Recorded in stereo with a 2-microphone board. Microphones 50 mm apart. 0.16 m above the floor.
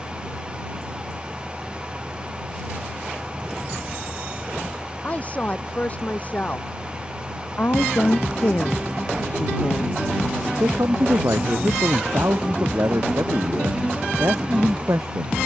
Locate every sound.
5.0 s a woman speaking: 30° left (ahead or behind)
7.6 s a woman speaking: 40° left (ahead or behind)
10.6 s a man speaking: 70° right (ahead or behind)